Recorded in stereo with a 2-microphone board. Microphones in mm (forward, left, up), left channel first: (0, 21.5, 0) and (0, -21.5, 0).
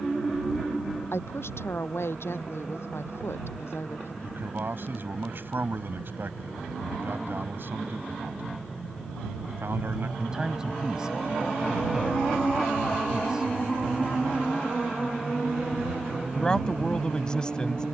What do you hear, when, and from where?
1.1 s a woman speaking: 75° left (ahead or behind)
4.2 s a man speaking: 60° right (ahead or behind)
10.2 s a man speaking: 20° right (ahead or behind)
16.4 s a man speaking: 20° left (ahead or behind)